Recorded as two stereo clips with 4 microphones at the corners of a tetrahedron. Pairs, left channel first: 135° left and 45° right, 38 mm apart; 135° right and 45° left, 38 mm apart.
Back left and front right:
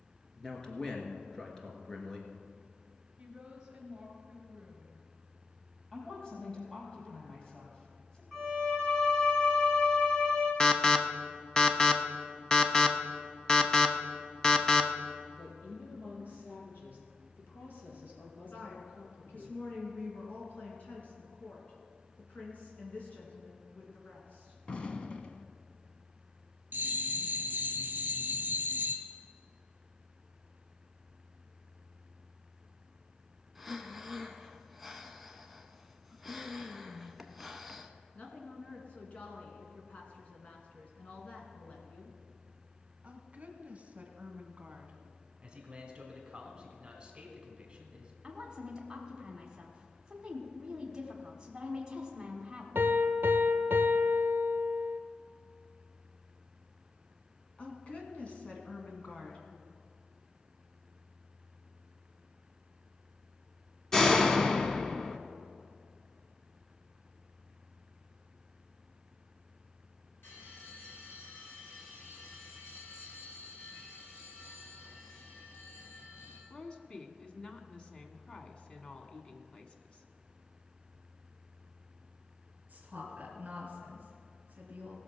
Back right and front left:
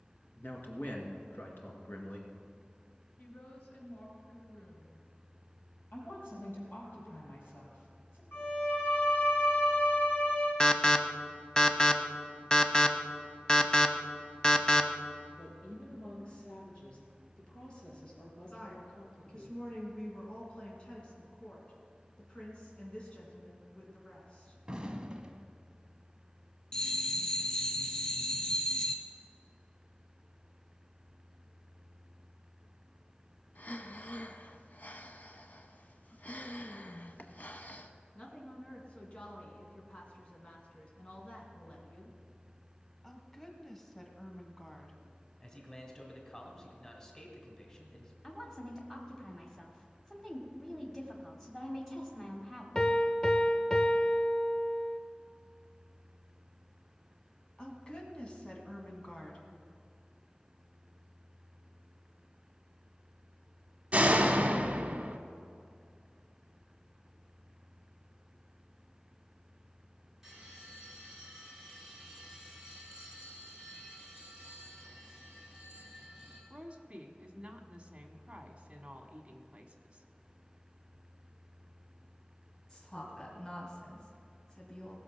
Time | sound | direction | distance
0.3 | a man speaking | 150° right | 2 m
3.2 | a woman speaking | 110° right | 3 m
5.9 | a woman speaking | 155° right | 5 m
8.3 | a violin | 150° right | 4.5 m
10.6 | an alarm | straight behind | 0.7 m
15.3 | a woman speaking | 160° left | 4.5 m
18.5 | a woman speaking | 165° left | 2.5 m
24.7 | an explosion | 100° left | 0.8 m
26.7 | a bell | 70° right | 1.4 m
33.5 | breathing | 130° right | 0.8 m
38.1 | a woman speaking | 175° left | 2.5 m
43.0 | a woman speaking | 65° right | 1.5 m
45.4 | a man speaking | 80° right | 1.9 m
48.2 | a woman speaking | 85° right | 1.3 m
52.8 | a piano | 70° right | 1.0 m
57.6 | a woman speaking | 170° left | 2 m
63.9 | a door slam | 70° left | 1.0 m
70.2 | a bell | 125° left | 3.5 m
76.5 | a woman speaking | 90° left | 1.3 m
82.7 | a woman speaking | 80° right | 2 m